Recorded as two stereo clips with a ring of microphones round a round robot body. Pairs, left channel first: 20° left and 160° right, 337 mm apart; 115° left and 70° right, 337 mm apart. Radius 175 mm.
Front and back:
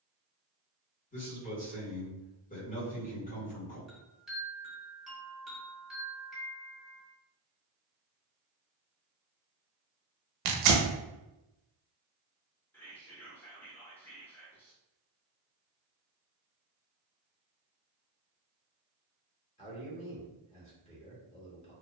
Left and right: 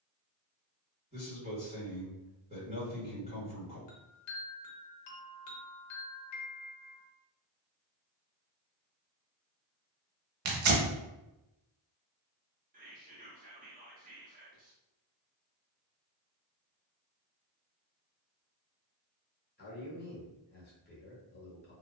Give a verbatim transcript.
This is but saying that nothing can come from cold. These videos have behind-the-scenes effects. How do you mean? Asked Peter, a little puzzled.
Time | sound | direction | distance
1.1 | a man speaking | 15° right | 1.5 m
3.9 | a chime | 115° left | 0.7 m
10.4 | tearing paper | 120° right | 0.6 m
12.7 | whispering | 55° right | 0.8 m
19.6 | a man speaking | 80° left | 1.1 m